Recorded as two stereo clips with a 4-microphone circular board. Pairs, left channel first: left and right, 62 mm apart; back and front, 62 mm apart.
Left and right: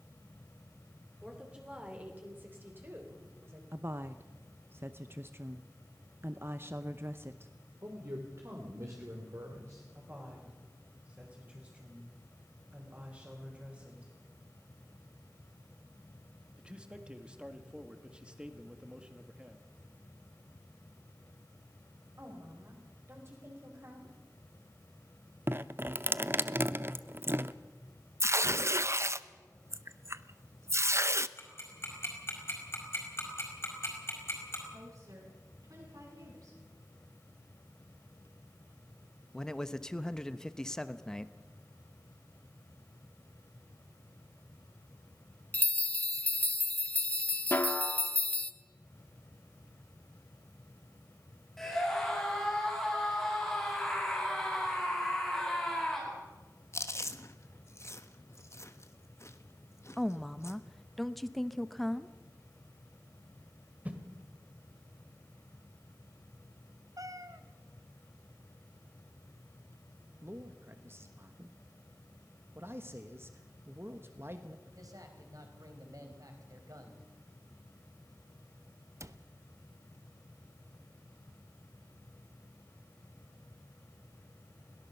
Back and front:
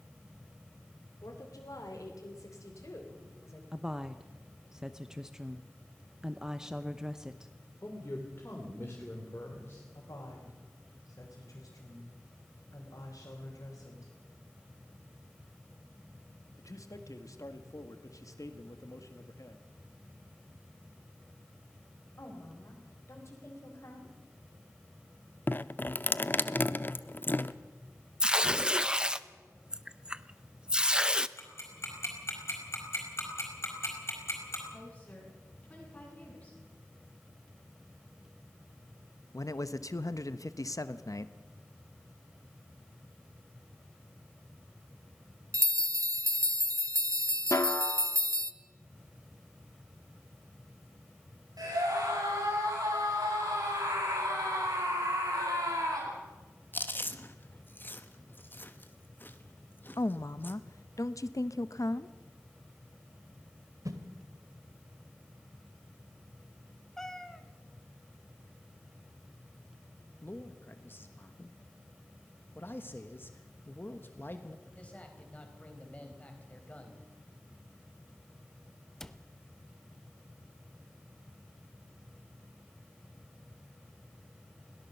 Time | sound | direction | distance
1.2 | a woman speaking | 170° right | 2.5 m
3.7 | a woman speaking | 75° right | 0.7 m
7.8 | a man speaking | 125° right | 3 m
9.9 | a woman speaking | 150° right | 4.5 m
16.6 | a man speaking | 160° right | 1.8 m
22.2 | a woman speaking | 135° right | 5 m
25.5 | dripping | 130° right | 0.6 m
28.2 | tearing paper | 70° right | 0.6 m
31.4 | ticking | 135° left | 5 m
34.7 | a woman speaking | 110° right | 9 m
39.3 | a man speaking | 170° left | 0.8 m
45.5 | a bell | 25° left | 0.7 m
47.5 | a snare drum | 145° left | 1.2 m
51.6 | a scream | 5° left | 9 m
56.7 | chewing | 125° left | 1.1 m
60.0 | a woman speaking | straight behind | 0.7 m
63.9 | a whoosh | 25° right | 2 m
67.0 | a cat meowing | 95° right | 1.7 m
70.2 | a man speaking | 130° right | 1.2 m
74.7 | a man speaking | 110° right | 4 m
79.0 | a cupboard door | 100° right | 0.8 m